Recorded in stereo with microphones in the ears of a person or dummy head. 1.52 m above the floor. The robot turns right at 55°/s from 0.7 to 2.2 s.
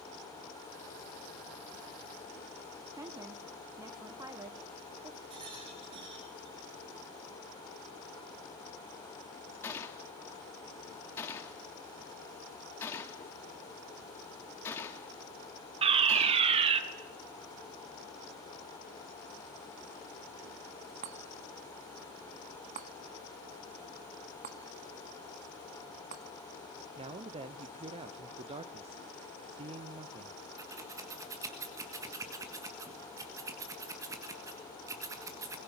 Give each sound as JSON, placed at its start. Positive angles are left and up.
{"t": 3.0, "sound": "a woman speaking", "side_deg": -20, "distance_m": 1.3}
{"t": 5.3, "sound": "a rattle", "side_deg": -30, "distance_m": 3.5}
{"t": 9.6, "sound": "a gunshot", "side_deg": 20, "distance_m": 1.9}
{"t": 15.8, "sound": "a fire alarm", "side_deg": -25, "distance_m": 1.4}
{"t": 21.0, "sound": "a chime", "side_deg": -50, "distance_m": 1.5}
{"t": 27.0, "sound": "a man speaking", "side_deg": -30, "distance_m": 0.6}
{"t": 30.6, "sound": "scissors", "side_deg": -20, "distance_m": 1.5}